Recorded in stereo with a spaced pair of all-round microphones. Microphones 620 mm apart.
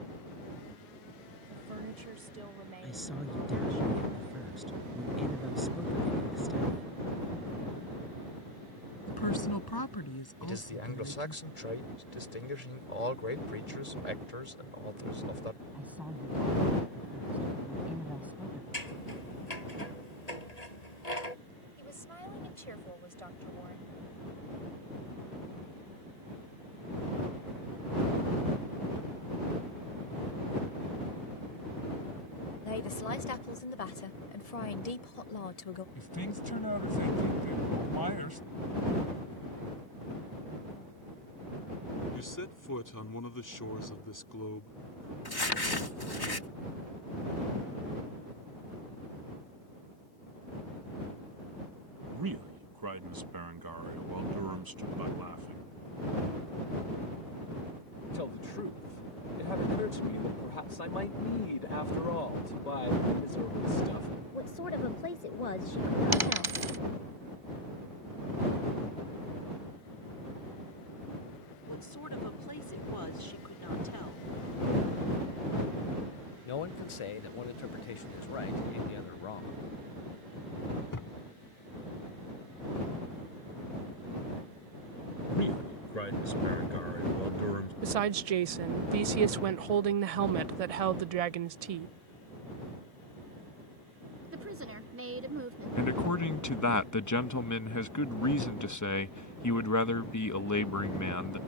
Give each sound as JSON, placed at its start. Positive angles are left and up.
{"t": 1.5, "sound": "a woman speaking", "side_deg": -60}
{"t": 2.8, "sound": "a woman speaking", "side_deg": 0}
{"t": 9.1, "sound": "a woman speaking", "side_deg": 35}
{"t": 10.4, "sound": "a man speaking", "side_deg": 65}
{"t": 15.7, "sound": "a woman speaking", "side_deg": 0}
{"t": 18.7, "sound": "scissors", "side_deg": 75}
{"t": 21.8, "sound": "a woman speaking", "side_deg": -55}
{"t": 32.6, "sound": "a woman speaking", "side_deg": 65}
{"t": 36.0, "sound": "a man speaking", "side_deg": 35}
{"t": 42.1, "sound": "a man speaking", "side_deg": 30}
{"t": 45.2, "sound": "crumpling", "side_deg": 35}
{"t": 52.1, "sound": "a man speaking", "side_deg": -35}
{"t": 58.1, "sound": "a man speaking", "side_deg": 70}
{"t": 64.3, "sound": "a woman speaking", "side_deg": 75}
{"t": 66.1, "sound": "a dropped coin", "side_deg": -45}
{"t": 71.7, "sound": "a woman speaking", "side_deg": 30}
{"t": 76.5, "sound": "a man speaking", "side_deg": 50}
{"t": 80.9, "sound": "a thud", "side_deg": 30}
{"t": 85.3, "sound": "a man speaking", "side_deg": 80}
{"t": 87.8, "sound": "a woman speaking", "side_deg": -65}
{"t": 94.3, "sound": "a woman speaking", "side_deg": -20}
{"t": 95.8, "sound": "a man speaking", "side_deg": 25}